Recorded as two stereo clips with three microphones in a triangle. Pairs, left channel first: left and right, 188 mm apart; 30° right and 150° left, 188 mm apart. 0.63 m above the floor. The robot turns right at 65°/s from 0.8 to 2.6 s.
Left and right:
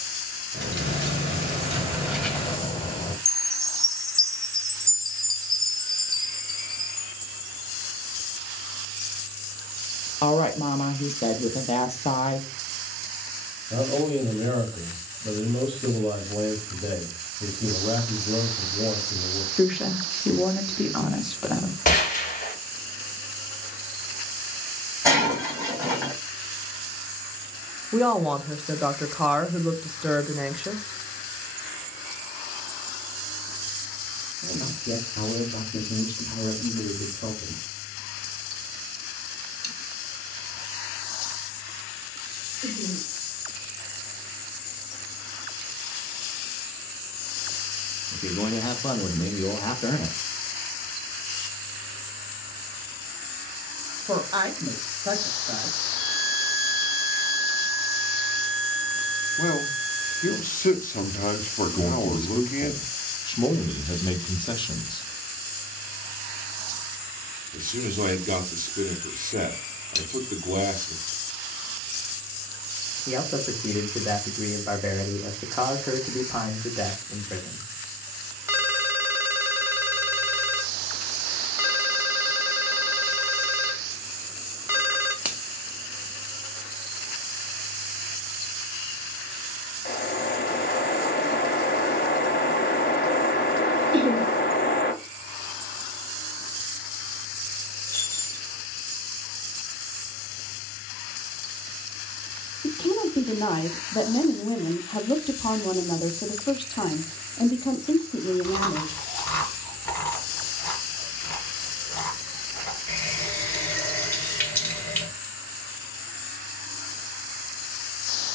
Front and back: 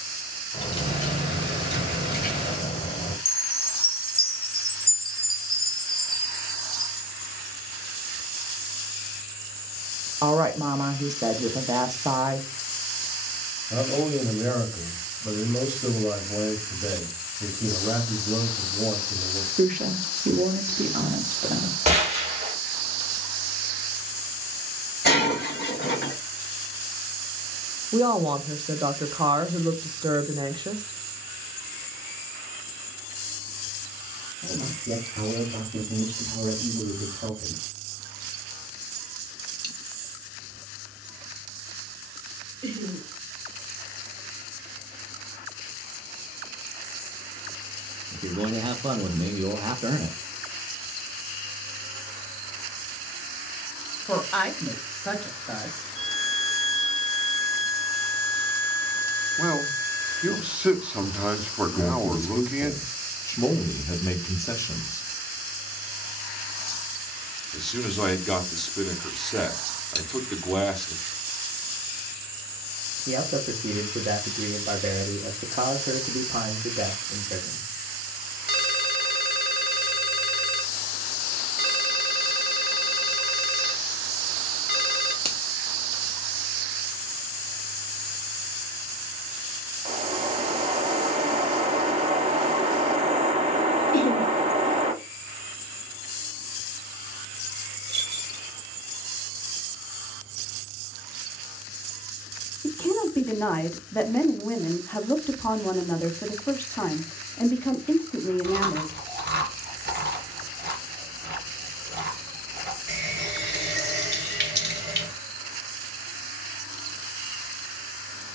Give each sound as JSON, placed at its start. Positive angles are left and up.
{"t": 0.5, "sound": "a dropped coin", "azimuth_deg": -95, "distance_m": 0.9}
{"t": 3.2, "sound": "a chime", "azimuth_deg": 0, "distance_m": 0.9}
{"t": 10.2, "sound": "a woman speaking", "azimuth_deg": 100, "distance_m": 0.6}
{"t": 13.7, "sound": "a man speaking", "azimuth_deg": -135, "distance_m": 1.5}
{"t": 19.6, "sound": "a woman speaking", "azimuth_deg": 180, "distance_m": 1.0}
{"t": 21.9, "sound": "a gunshot", "azimuth_deg": 115, "distance_m": 1.6}
{"t": 25.0, "sound": "breaking glass", "azimuth_deg": -15, "distance_m": 1.7}
{"t": 27.9, "sound": "a woman speaking", "azimuth_deg": -170, "distance_m": 0.6}
{"t": 34.4, "sound": "a man speaking", "azimuth_deg": 110, "distance_m": 1.9}
{"t": 39.6, "sound": "a dropped coin", "azimuth_deg": -55, "distance_m": 1.5}
{"t": 42.6, "sound": "laughter", "azimuth_deg": -150, "distance_m": 1.2}
{"t": 48.1, "sound": "a man speaking", "azimuth_deg": 130, "distance_m": 0.6}
{"t": 54.1, "sound": "a woman speaking", "azimuth_deg": -110, "distance_m": 0.9}
{"t": 56.0, "sound": "a violin", "azimuth_deg": 115, "distance_m": 1.7}
{"t": 59.4, "sound": "a man speaking", "azimuth_deg": 70, "distance_m": 0.7}
{"t": 61.7, "sound": "a man speaking", "azimuth_deg": 35, "distance_m": 0.7}
{"t": 67.5, "sound": "a man speaking", "azimuth_deg": -120, "distance_m": 0.9}
{"t": 70.0, "sound": "a dropped coin", "azimuth_deg": -20, "distance_m": 1.9}
{"t": 73.1, "sound": "a man speaking", "azimuth_deg": 175, "distance_m": 0.9}
{"t": 78.5, "sound": "a ringtone", "azimuth_deg": -15, "distance_m": 0.9}
{"t": 85.2, "sound": "a finger snap", "azimuth_deg": -170, "distance_m": 1.0}
{"t": 89.8, "sound": "a whoosh", "azimuth_deg": 105, "distance_m": 0.9}
{"t": 93.9, "sound": "laughter", "azimuth_deg": -35, "distance_m": 1.0}
{"t": 97.9, "sound": "keys jangling", "azimuth_deg": 165, "distance_m": 1.1}
{"t": 102.6, "sound": "a woman speaking", "azimuth_deg": 45, "distance_m": 0.7}
{"t": 108.4, "sound": "chewing", "azimuth_deg": 165, "distance_m": 2.0}
{"t": 112.9, "sound": "a running tap", "azimuth_deg": 170, "distance_m": 1.3}